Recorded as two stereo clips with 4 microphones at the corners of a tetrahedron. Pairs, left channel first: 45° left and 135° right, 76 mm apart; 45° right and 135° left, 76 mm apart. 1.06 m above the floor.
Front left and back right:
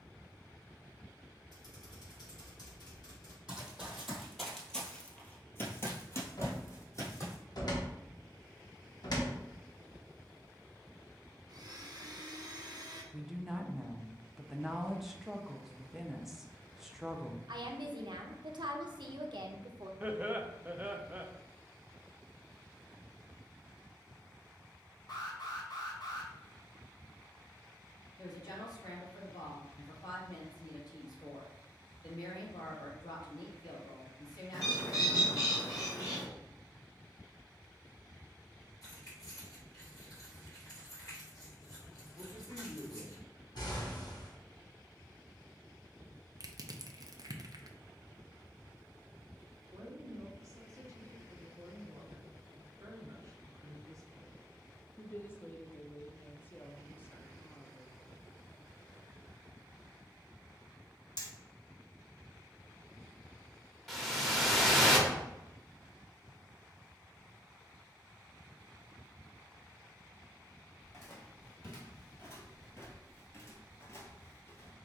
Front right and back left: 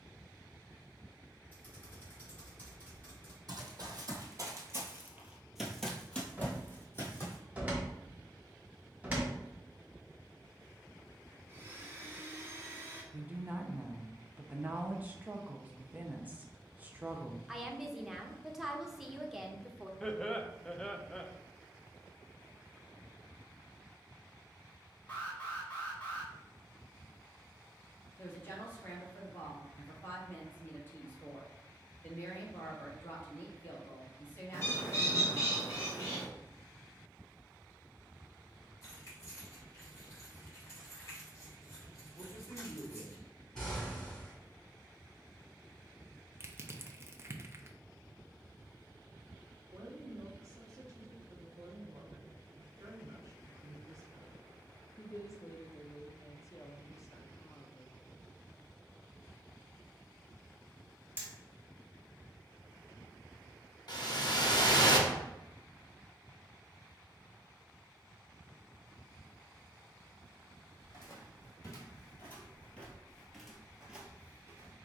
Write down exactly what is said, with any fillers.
We do not know, but the knowledge struggles within us. Struggle. I am busy now, but I will see you again before... There was a general scramble for the ball, and for five minutes neither team scored. Then Miriam Barber dropped a neat field goal, and soon after... What was the music? Why do you not substitute for the boiling water? Very much. Two days later, they were in Seattle and San Francisco.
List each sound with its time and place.
1.5 s typing on a keyboard: 20° left, 1.9 m
3.5 s running footsteps: 145° left, 1.9 m; by 7.4 s 5° left, 2 m
6.4 s a cupboard door: 65° left, 1.1 m
11.5 s a blender: 165° right, 0.9 m
13.1 s a woman speaking: 145° left, 0.6 m
17.5 s a woman speaking: 140° right, 0.8 m
20.0 s laughter: 115° right, 0.5 m
25.1 s an alarm: 25° left, 1.6 m
28.2 s a woman speaking: 15° left, 1.5 m
34.5 s a bird: 5° left, 1.7 m
38.8 s keys jangling: 5° left, 1.6 m
42.1 s a man speaking: 10° left, 2 m
43.5 s an explosion: 30° left, 2 m
46.4 s crushing: 170° right, 0.5 m
49.7 s a woman speaking: straight behind, 1.1 m
55.0 s a woman speaking: 15° right, 0.7 m
61.2 s hammering: 65° left, 1.0 m
63.9 s a whoosh: 40° right, 0.8 m
70.8 s footsteps: 15° right, 1.9 m; by 74.8 s 90° left, 1.4 m